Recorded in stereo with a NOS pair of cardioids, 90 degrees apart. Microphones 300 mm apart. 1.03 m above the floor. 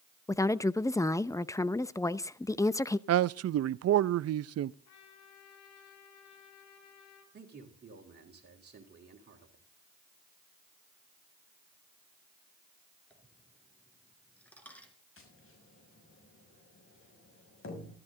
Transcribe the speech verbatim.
Without a droop of his eye or a tremor in his voice, the answer came. As to the reporter, he simply... Thank you, the old man said simply and heartily.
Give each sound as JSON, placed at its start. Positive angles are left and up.
{"t": 0.3, "sound": "a woman speaking", "azimuth_deg": 10, "distance_m": 0.6}
{"t": 3.1, "sound": "a man speaking", "azimuth_deg": -50, "distance_m": 0.6}
{"t": 4.8, "sound": "a trumpet", "azimuth_deg": 70, "distance_m": 5.0}
{"t": 7.3, "sound": "a man speaking", "azimuth_deg": -30, "distance_m": 3.5}
{"t": 13.1, "sound": "a dropped coin", "azimuth_deg": 5, "distance_m": 3.5}
{"t": 15.2, "sound": "tapping", "azimuth_deg": 40, "distance_m": 6.5}